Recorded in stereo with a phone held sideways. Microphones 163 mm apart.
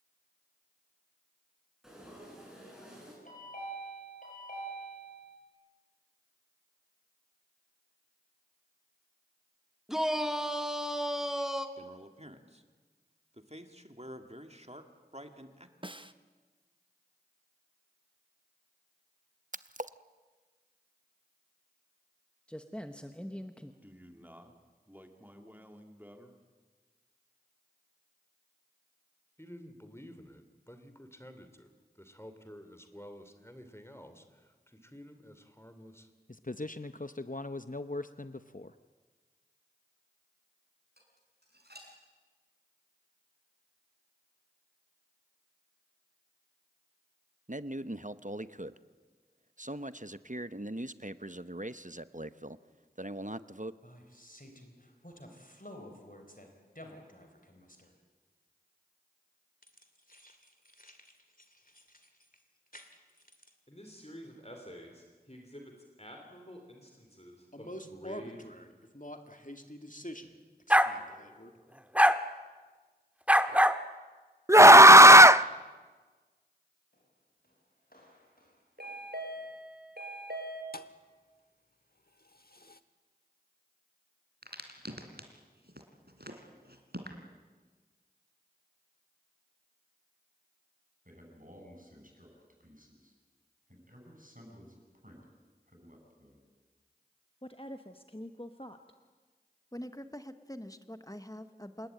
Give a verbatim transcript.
Goal! General appearance. The face should wear a very sharp, bright, and active. Just then, some Indian can... Do you not like my wailing better? He didn't believe in it, but he pretended to. This helped her, as well as anything else, to treat him as harmless. His position in Costaguana was no worse than before. Ned Newton helped all he could. So much has appeared in the newspapers of the races at Blakeville that I will not devote... By Satan, what a flow of words that devil driver can muster. In this series of essays, he exhibits admirable instances a of... A most brave... arbitrary, if not a hasty decision, exclaimed Edward. They had long since dropped to pieces, and every semblance of print had left them. What edifice can equal thought? When Agrippa had finished what I have above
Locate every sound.
1.8 s frying: 5° right (ahead or behind), 8.5 m
3.2 s a chime: 55° left (ahead or behind), 8.5 m
9.9 s a shout: centre (ahead or behind), 2 m
11.8 s a man speaking: 40° right (ahead or behind), 1.9 m
15.8 s a snare drum: 30° right (ahead or behind), 0.8 m
19.5 s a splash: 50° right (ahead or behind), 0.6 m
22.5 s a man speaking: 5° left (ahead or behind), 1.1 m
23.8 s a man speaking: 10° right (ahead or behind), 2.5 m
29.4 s a man speaking: 15° left (ahead or behind), 2.5 m
36.3 s a man speaking: 55° left (ahead or behind), 0.6 m
41.0 s dishes clattering: 85° right, 5.5 m
47.5 s a man speaking: 50° right (ahead or behind), 0.8 m
53.8 s a man speaking: 60° left (ahead or behind), 3.5 m
59.6 s keys jangling: 60° left (ahead or behind), 2.5 m
63.7 s a man speaking: 40° left (ahead or behind), 3 m
67.5 s a man speaking: 55° left (ahead or behind), 2 m
70.7 s a dog barking: 10° right (ahead or behind), 1.0 m
74.5 s a scream: 15° right (ahead or behind), 0.5 m
76.9 s footsteps: 70° left (ahead or behind), 10 m; by 79.5 s 60° left (ahead or behind), 11 m
78.8 s a chime: 80° right, 3.5 m
80.7 s a thud: 70° left (ahead or behind), 1.0 m
84.4 s a crack: 80° right, 3 m
91.0 s a man speaking: 55° right (ahead or behind), 7.5 m
97.4 s a woman speaking: 35° left (ahead or behind), 1.0 m
99.7 s a woman speaking: 20° left (ahead or behind), 1.1 m